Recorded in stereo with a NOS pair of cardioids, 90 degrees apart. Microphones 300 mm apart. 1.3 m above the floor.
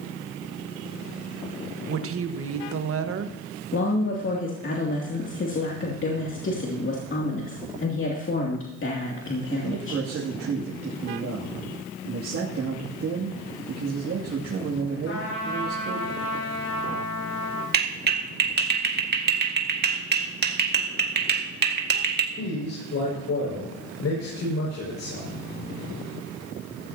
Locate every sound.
1.9 s a woman speaking: 50° right, 1.6 m
3.7 s a woman speaking: 40° left, 2.5 m
9.5 s a man speaking: 50° right, 2.5 m
15.1 s a trumpet: 50° left, 6.5 m
17.7 s a clap: 35° right, 1.9 m
22.4 s a man speaking: 55° left, 6 m